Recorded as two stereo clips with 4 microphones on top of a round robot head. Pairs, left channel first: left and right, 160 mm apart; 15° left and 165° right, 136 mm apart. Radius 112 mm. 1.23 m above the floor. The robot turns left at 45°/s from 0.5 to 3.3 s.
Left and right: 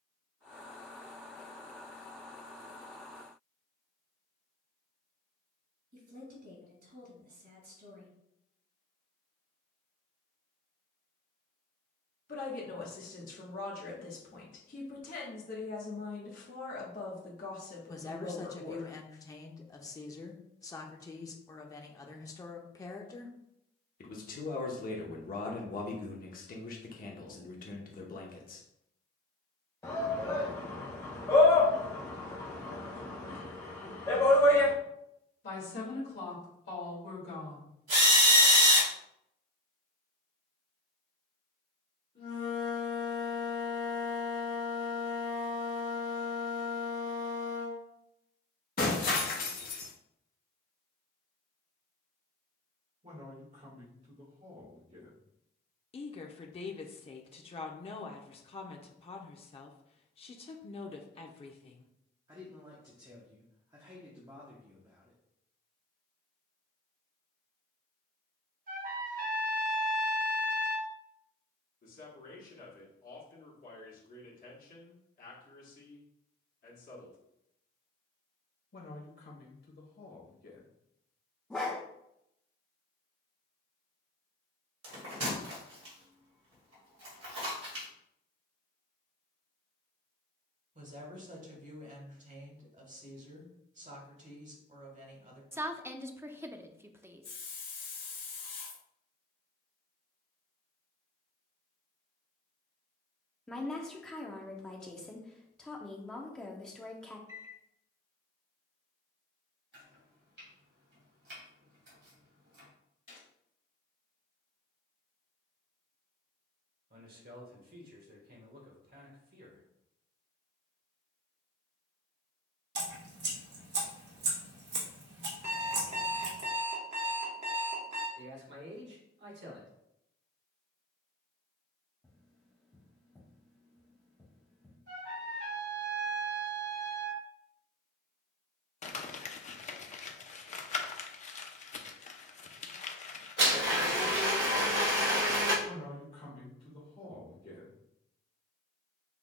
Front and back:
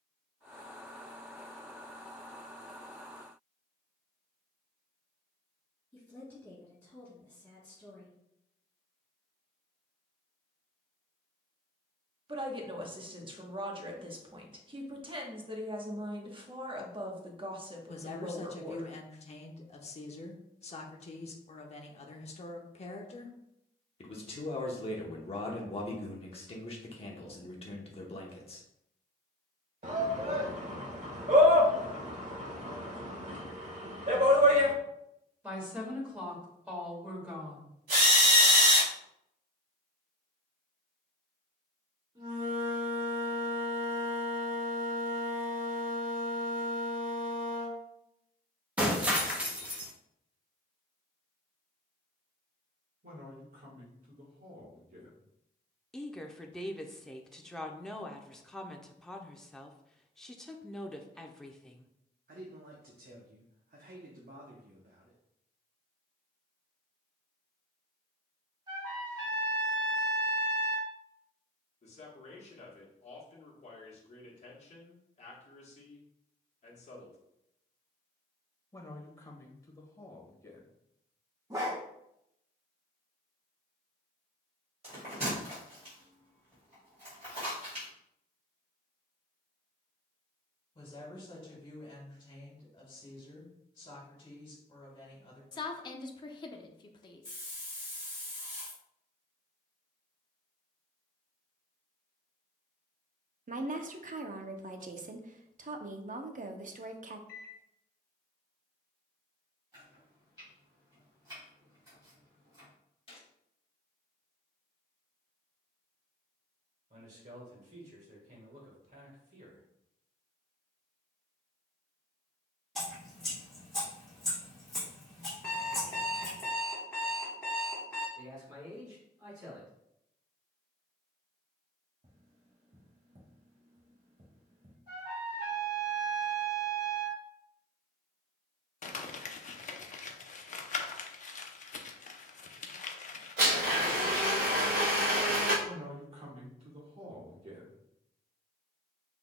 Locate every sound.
5.9 s a woman speaking: 65° right, 2 m
12.3 s a woman speaking: 140° left, 1.1 m
17.9 s a woman speaking: 25° left, 0.7 m
24.0 s a man speaking: 60° left, 0.9 m
29.8 s a shout: 165° left, 1.4 m
35.4 s a woman speaking: 115° left, 1.8 m
37.9 s a drill: 135° right, 2 m
42.1 s a flute: 135° left, 2.5 m
48.8 s breaking glass: 115° left, 0.6 m
53.0 s a man speaking: 145° right, 1.5 m
55.9 s a woman speaking: 100° left, 0.6 m
62.3 s a man speaking: 160° right, 0.7 m
68.7 s a trumpet: 110° right, 1.0 m
71.8 s a man speaking: 55° left, 1.4 m
78.7 s a man speaking: 80° left, 1.4 m
81.5 s a dog barking: 170° left, 0.6 m
84.8 s a bell: 105° right, 2 m
90.8 s a woman speaking: 50° right, 1.5 m
95.5 s a woman speaking: 20° right, 0.5 m
97.2 s a hiss: 115° left, 1.6 m
103.5 s a woman speaking: 175° left, 0.6 m
107.3 s a microwave: 20° right, 0.9 m
109.7 s chopping: 100° right, 2.5 m
113.1 s a gunshot: 55° left, 2 m
116.9 s a man speaking: 125° right, 1.4 m
122.8 s dripping: 75° right, 1.1 m
125.4 s an alarm clock: 65° right, 0.9 m
128.2 s a man speaking: 95° right, 1.4 m
132.0 s tapping: 170° left, 1.0 m
134.9 s a trumpet: 100° right, 2.5 m
138.8 s crumpling: 45° left, 0.7 m
143.4 s a blender: 120° right, 0.8 m
145.7 s a man speaking: 145° left, 1.9 m